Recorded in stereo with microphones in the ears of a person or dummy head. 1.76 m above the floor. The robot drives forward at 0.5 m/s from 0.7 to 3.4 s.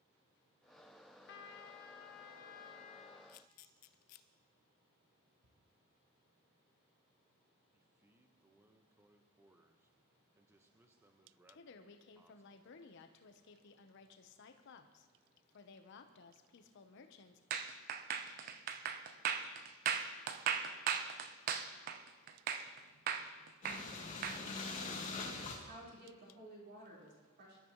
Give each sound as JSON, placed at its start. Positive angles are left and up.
{"t": 1.3, "sound": "a trumpet", "side_deg": 70, "distance_m": 1.2}
{"t": 3.3, "sound": "a camera shutter", "side_deg": 50, "distance_m": 0.7}
{"t": 5.4, "sound": "ticking", "side_deg": -65, "distance_m": 3.0}
{"t": 7.7, "sound": "a man speaking", "side_deg": -15, "distance_m": 1.3}
{"t": 11.6, "sound": "a woman speaking", "side_deg": 70, "distance_m": 1.1}
{"t": 17.5, "sound": "a clap", "side_deg": -50, "distance_m": 1.0}
{"t": 23.6, "sound": "breathing", "side_deg": 50, "distance_m": 2.0}
{"t": 25.6, "sound": "a woman speaking", "side_deg": -50, "distance_m": 4.5}